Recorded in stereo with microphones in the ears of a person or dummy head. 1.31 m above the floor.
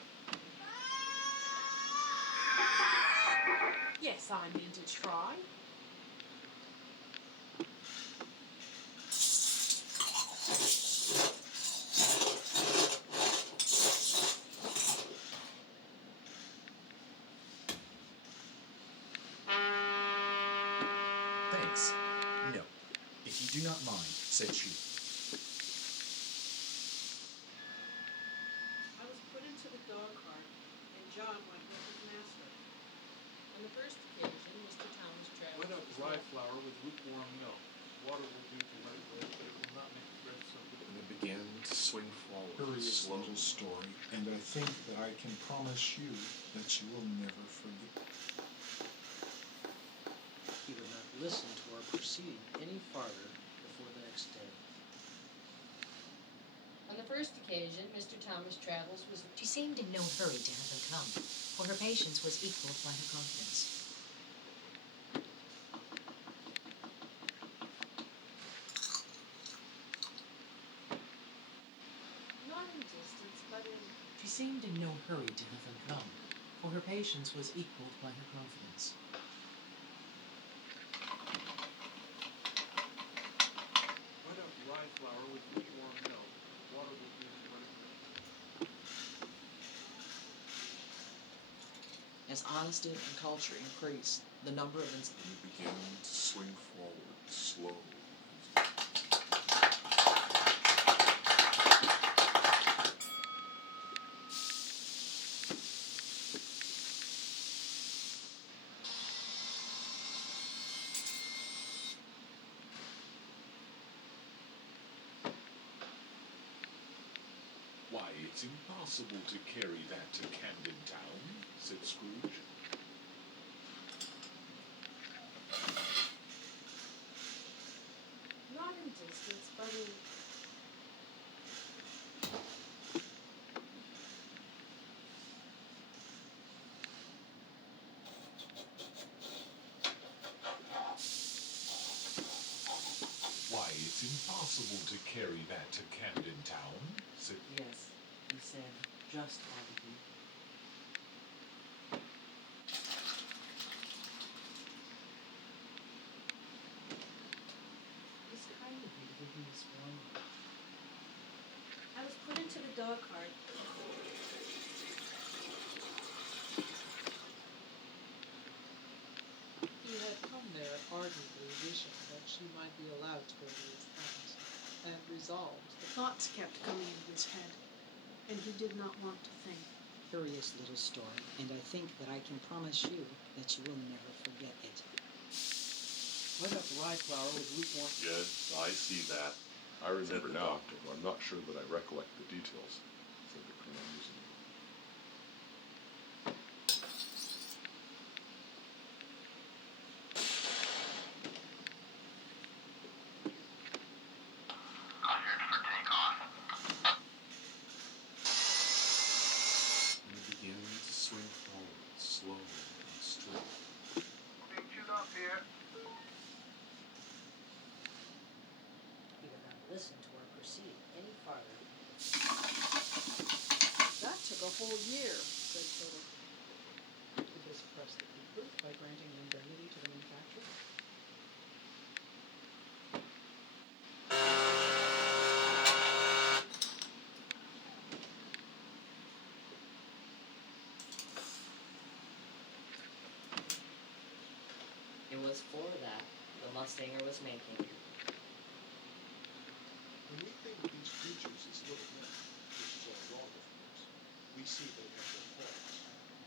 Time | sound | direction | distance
0.6 | a shout | 35° left (ahead or behind) | 1.6 m
2.4 | singing | 5° left (ahead or behind) | 1.3 m
4.0 | a woman speaking | 20° right (ahead or behind) | 0.9 m
9.1 | chewing | 25° left (ahead or behind) | 2 m
15.3 | a gunshot | 45° left (ahead or behind) | 1.2 m
17.7 | a thud | 10° right (ahead or behind) | 1.6 m
19.5 | a trumpet | 25° left (ahead or behind) | 2 m
21.5 | a man speaking | 55° right (ahead or behind) | 0.7 m
27.6 | a flute | 20° left (ahead or behind) | 0.6 m
29.0 | a woman speaking | 25° left (ahead or behind) | 1.8 m
33.5 | a woman speaking | 60° left (ahead or behind) | 0.9 m
35.5 | a man speaking | 10° left (ahead or behind) | 1.3 m
40.9 | a man speaking | 5° right (ahead or behind) | 1.1 m
42.6 | a man speaking | 40° left (ahead or behind) | 1.3 m
48.0 | dripping | 40° right (ahead or behind) | 0.5 m
50.7 | a man speaking | centre (ahead or behind) | 0.5 m
56.9 | a woman speaking | 20° left (ahead or behind) | 2 m
59.4 | a woman speaking | 85° left | 0.9 m
65.7 | tapping | 5° right (ahead or behind) | 1.4 m
68.7 | chewing | 10° left (ahead or behind) | 0.5 m
72.4 | a woman speaking | 35° left (ahead or behind) | 1.1 m
74.2 | a woman speaking | 55° right (ahead or behind) | 0.7 m
80.9 | typing on a keyboard | centre (ahead or behind) | 0.8 m
84.2 | a man speaking | 45° left (ahead or behind) | 0.8 m
88.0 | a child speaking | 25° left (ahead or behind) | 1.7 m
92.3 | a woman speaking | 60° left (ahead or behind) | 0.6 m
95.2 | a man speaking | 5° right (ahead or behind) | 1.1 m
98.6 | a clap | 5° right (ahead or behind) | 2 m
103.0 | a bell | 15° left (ahead or behind) | 1.2 m
108.8 | sawing | 35° left (ahead or behind) | 1.3 m
110.9 | a camera shutter | 5° right (ahead or behind) | 1.0 m
117.9 | a man speaking | 10° right (ahead or behind) | 1.4 m
123.9 | a squeak | centre (ahead or behind) | 2 m
125.5 | dishes clattering | 45° right (ahead or behind) | 0.7 m
128.5 | a woman speaking | 15° right (ahead or behind) | 1.5 m
132.2 | a thud | 25° left (ahead or behind) | 1.1 m
138.1 | chopping | 35° left (ahead or behind) | 1.6 m
143.5 | a man speaking | 20° left (ahead or behind) | 1.9 m
147.5 | a woman speaking | 15° left (ahead or behind) | 1.6 m
152.7 | crumpling | 20° left (ahead or behind) | 2 m
158.3 | a woman speaking | 10° left (ahead or behind) | 1.9 m
161.9 | a woman speaking | 5° right (ahead or behind) | 1.0 m
163.5 | a toilet flushing | centre (ahead or behind) | 1.7 m
169.8 | a woman speaking | 20° right (ahead or behind) | 0.8 m
176.0 | a woman speaking | 55° left (ahead or behind) | 0.8 m
180.1 | a man speaking | 25° right (ahead or behind) | 0.5 m
186.4 | a man speaking | 40° left (ahead or behind) | 1.5 m
188.0 | a man speaking | 5° left (ahead or behind) | 1.3 m
189.8 | a man speaking | 5° left (ahead or behind) | 0.6 m
196.7 | cutlery clinking | 60° left (ahead or behind) | 0.9 m
200.2 | an explosion | 25° left (ahead or behind) | 0.5 m
204.5 | a man speaking | 5° left (ahead or behind) | 1.2 m
208.2 | sawing | 50° right (ahead or behind) | 0.5 m
210.1 | a man speaking | 25° left (ahead or behind) | 2 m
214.4 | a man speaking | 5° left (ahead or behind) | 1.7 m
219.2 | a man speaking | 5° right (ahead or behind) | 1.2 m
222.1 | typing on a keyboard | 60° left (ahead or behind) | 1.1 m
224.0 | a woman speaking | 25° right (ahead or behind) | 0.6 m
227.3 | a man speaking | 30° right (ahead or behind) | 0.8 m
234.1 | a blender | centre (ahead or behind) | 1.9 m
236.5 | a squeak | 55° left (ahead or behind) | 0.7 m
240.8 | tape being pulled | 50° left (ahead or behind) | 1.1 m
245.1 | a man speaking | 10° left (ahead or behind) | 1.6 m
250.1 | a man speaking | 50° left (ahead or behind) | 1.0 m